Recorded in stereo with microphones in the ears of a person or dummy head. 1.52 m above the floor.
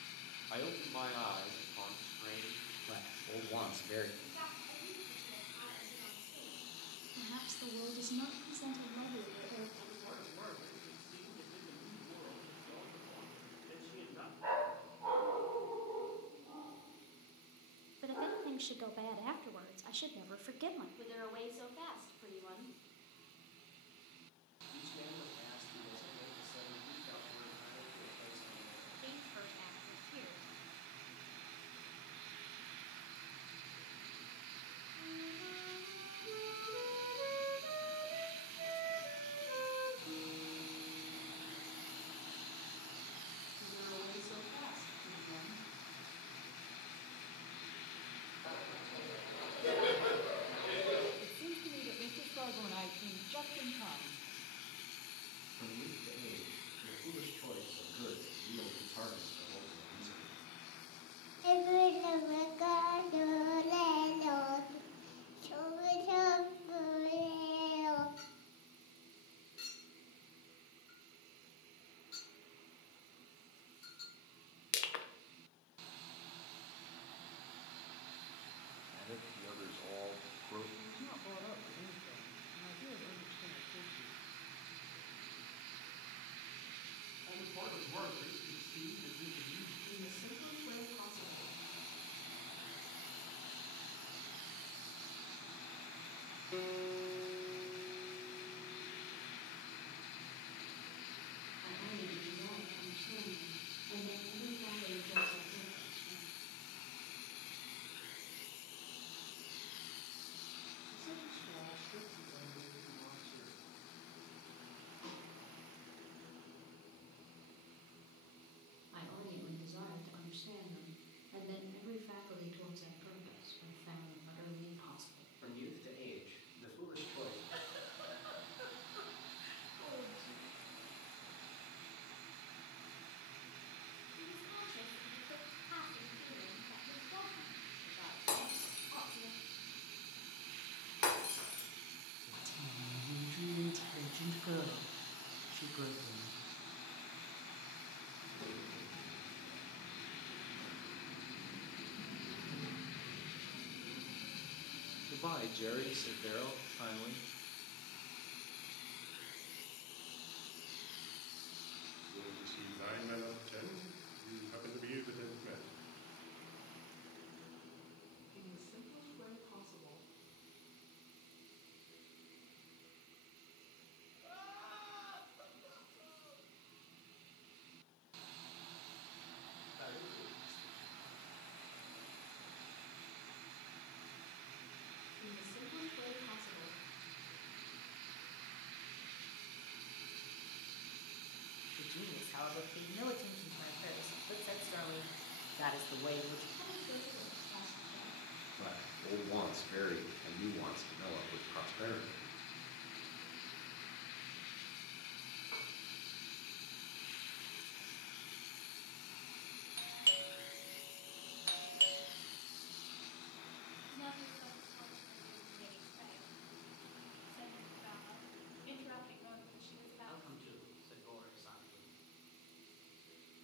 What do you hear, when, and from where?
0.5 s a man speaking: 40° left (ahead or behind), 0.9 m
2.9 s a man speaking: 60° left (ahead or behind), 0.8 m
4.2 s a woman speaking: 50° right (ahead or behind), 1.4 m
7.2 s a woman speaking: 70° right (ahead or behind), 0.8 m
9.8 s a man speaking: 80° left, 1.8 m
14.4 s a dog barking: 10° right (ahead or behind), 1.9 m
18.0 s a woman speaking: 60° right (ahead or behind), 0.5 m
21.0 s a woman speaking: 5° left (ahead or behind), 1.3 m
24.7 s a man speaking: 65° left (ahead or behind), 3.5 m
29.0 s a woman speaking: 85° right, 0.6 m
35.0 s a flute: 40° right (ahead or behind), 1.4 m
40.1 s a guitar: 65° right (ahead or behind), 1.1 m
43.6 s a woman speaking: 55° left (ahead or behind), 1.8 m
48.4 s laughter: 50° left (ahead or behind), 3.5 m
51.2 s a man speaking: centre (ahead or behind), 0.7 m
55.6 s a man speaking: 35° left (ahead or behind), 2.5 m
61.4 s singing: 75° left (ahead or behind), 0.6 m
68.2 s a clink: 75° left (ahead or behind), 1.9 m
74.7 s crushing: 50° left (ahead or behind), 0.5 m
78.9 s a man speaking: 5° right (ahead or behind), 0.5 m
80.8 s a woman speaking: 20° left (ahead or behind), 0.8 m
87.3 s a man speaking: 5° right (ahead or behind), 1.5 m
89.8 s a woman speaking: 55° left (ahead or behind), 3 m
96.5 s a guitar: 10° left (ahead or behind), 0.7 m
101.6 s a woman speaking: 80° left, 3.5 m
105.2 s a piano: 60° left (ahead or behind), 2 m
110.9 s a man speaking: 60° left (ahead or behind), 1.9 m
115.0 s a snare drum: 80° left, 3.5 m
118.9 s a woman speaking: 75° right (ahead or behind), 1.5 m
125.4 s a man speaking: 55° left (ahead or behind), 3 m
127.5 s a giggle: 60° right (ahead or behind), 1.0 m
134.2 s a woman speaking: 65° left (ahead or behind), 1.4 m
138.3 s breaking glass: 55° left (ahead or behind), 2.5 m
142.3 s a woman speaking: 50° right (ahead or behind), 0.6 m
148.2 s a child speaking: 70° left (ahead or behind), 2.5 m
155.1 s a man speaking: 25° left (ahead or behind), 0.6 m
162.0 s a man speaking: 50° right (ahead or behind), 1.1 m
168.3 s a woman speaking: 90° left, 3 m
174.2 s crying: 5° left (ahead or behind), 1.5 m
179.8 s a man speaking: 55° left (ahead or behind), 1.8 m
185.2 s a woman speaking: 75° left (ahead or behind), 2 m
191.8 s a man speaking: 50° left (ahead or behind), 0.7 m
196.6 s a woman speaking: 75° left (ahead or behind), 1.9 m
198.6 s a man speaking: 55° left (ahead or behind), 1.2 m
205.5 s a piano: 35° left (ahead or behind), 1.1 m
209.8 s a doorbell: 10° right (ahead or behind), 0.6 m
213.9 s a woman speaking: 35° left (ahead or behind), 1.7 m
220.1 s a man speaking: 5° left (ahead or behind), 1.4 m